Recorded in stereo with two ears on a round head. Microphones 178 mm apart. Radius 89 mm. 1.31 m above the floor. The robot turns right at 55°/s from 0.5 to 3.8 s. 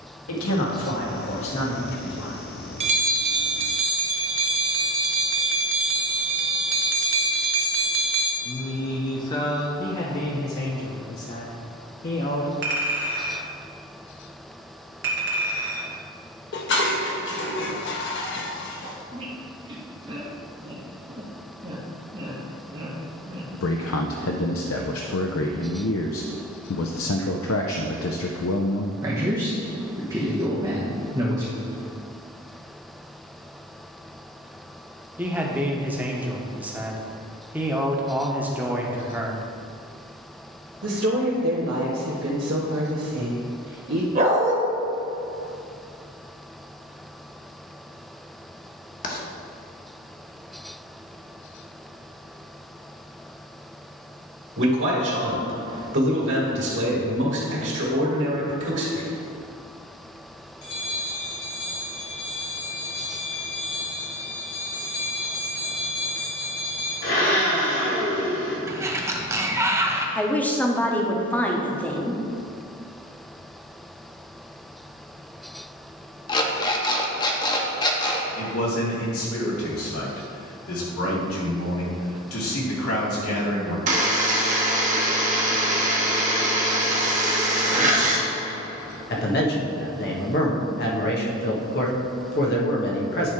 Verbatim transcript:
It cannot fly, of course. None of them can fly. Mi, sa. He had named his angel when he said, he owed. Brake Hunt had been established for a great many years. He was the central attraction of a district well known. Right, Pierce? Repeated the old man. No, sir. He had been his angel, he said. He owed all his joy to her. The story of their lives had been so far the same. Even when quiet shone, the little van displayed a most extraordinary precocity. I wish somebody would find the thing. It was an inspiriting sight, this bright June morning, to see the crowds gathering around. At the mention of that name, a murmur of admiration filled the court, for there were many present.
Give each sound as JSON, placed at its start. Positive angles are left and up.
{"t": 0.3, "sound": "a man speaking", "azimuth_deg": 95, "distance_m": 1.8}
{"t": 2.8, "sound": "a bell", "azimuth_deg": -145, "distance_m": 0.5}
{"t": 8.4, "sound": "singing", "side_deg": 20, "distance_m": 0.8}
{"t": 9.8, "sound": "a man speaking", "side_deg": 45, "distance_m": 0.9}
{"t": 12.6, "sound": "a clink", "side_deg": -60, "distance_m": 1.5}
{"t": 16.5, "sound": "dishes clattering", "side_deg": 60, "distance_m": 1.0}
{"t": 19.1, "sound": "a squeak", "side_deg": -25, "distance_m": 1.4}
{"t": 23.5, "sound": "a man speaking", "side_deg": 75, "distance_m": 0.5}
{"t": 29.0, "sound": "a man speaking", "side_deg": -15, "distance_m": 1.2}
{"t": 35.2, "sound": "a man speaking", "side_deg": -10, "distance_m": 1.0}
{"t": 40.8, "sound": "a woman speaking", "side_deg": -65, "distance_m": 1.5}
{"t": 44.1, "sound": "a dog barking", "side_deg": -35, "distance_m": 1.1}
{"t": 49.0, "sound": "writing", "side_deg": 45, "distance_m": 1.1}
{"t": 54.6, "sound": "a man speaking", "side_deg": -65, "distance_m": 2.0}
{"t": 60.6, "sound": "a bell", "side_deg": 80, "distance_m": 3.0}
{"t": 67.0, "sound": "a blender", "side_deg": 70, "distance_m": 2.5}
{"t": 68.7, "sound": "a sliding door", "side_deg": -15, "distance_m": 0.6}
{"t": 70.2, "sound": "a woman speaking", "side_deg": 10, "distance_m": 0.9}
{"t": 76.3, "sound": "an alarm clock", "side_deg": 20, "distance_m": 0.8}
{"t": 78.4, "sound": "a man speaking", "side_deg": 80, "distance_m": 2.5}
{"t": 83.9, "sound": "a buzzer", "side_deg": -40, "distance_m": 1.1}
{"t": 89.1, "sound": "a man speaking", "side_deg": 55, "distance_m": 1.4}